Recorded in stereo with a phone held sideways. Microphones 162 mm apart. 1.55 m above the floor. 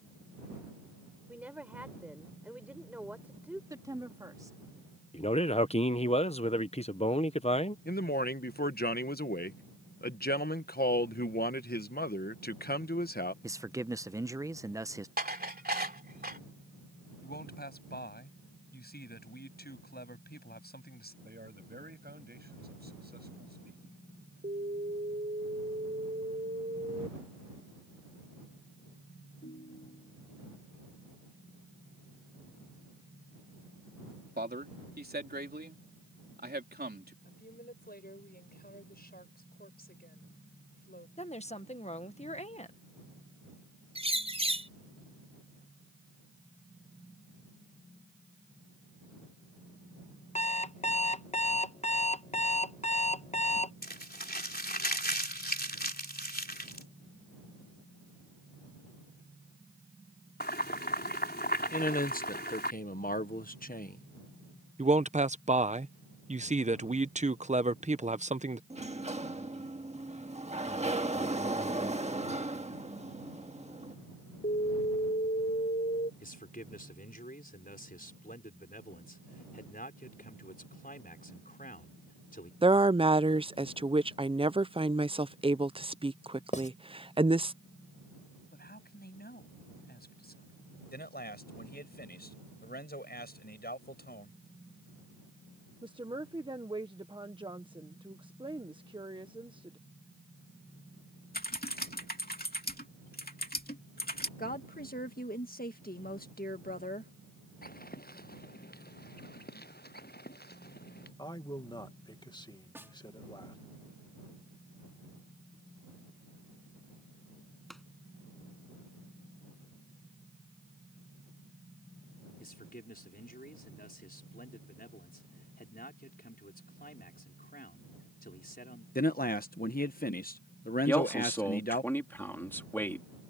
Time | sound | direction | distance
1.3 | a woman speaking | 10° right (ahead or behind) | ?
3.7 | a woman speaking | 20° right (ahead or behind) | ?
5.1 | a man speaking | 40° left (ahead or behind) | ?
7.8 | a man speaking | 75° left (ahead or behind) | ?
13.4 | a man speaking | 20° right (ahead or behind) | ?
15.2 | dishes clattering | 70° right (ahead or behind) | ?
17.2 | a man speaking | 85° left | ?
21.2 | a man speaking | 80° right | ?
24.4 | an alarm | 75° right (ahead or behind) | ?
29.4 | a ringtone | 85° left | ?
34.4 | a man speaking | 75° right (ahead or behind) | ?
37.2 | a woman speaking | 75° left (ahead or behind) | ?
41.2 | a woman speaking | 40° left (ahead or behind) | ?
44.0 | a bird | 40° right (ahead or behind) | ?
50.4 | an alarm clock | 45° left (ahead or behind) | ?
53.8 | crumpling | 75° left (ahead or behind) | ?
60.4 | boiling | 90° left | ?
61.7 | a man speaking | 60° left (ahead or behind) | ?
64.8 | a man speaking | 45° right (ahead or behind) | ?
68.7 | a sliding door | 45° right (ahead or behind) | ?
74.4 | an alarm | 80° left | ?
76.2 | a man speaking | 65° left (ahead or behind) | ?
82.6 | a woman speaking | 35° right (ahead or behind) | ?
86.5 | writing | 50° left (ahead or behind) | ?
88.5 | a man speaking | 80° left | ?
90.9 | a man speaking | 75° left (ahead or behind) | ?
95.8 | a woman speaking | 30° right (ahead or behind) | ?
101.3 | typing on a keyboard | 70° left (ahead or behind) | ?
104.4 | a woman speaking | 65° left (ahead or behind) | ?
107.6 | footsteps | 65° left (ahead or behind) | ?
111.2 | a man speaking | 25° left (ahead or behind) | ?
112.8 | a snare drum | 15° right (ahead or behind) | ?
117.7 | a pop | centre (ahead or behind) | ?
122.4 | a man speaking | 70° left (ahead or behind) | ?
128.9 | a man speaking | 65° left (ahead or behind) | ?
130.8 | a man speaking | 10° left (ahead or behind) | ?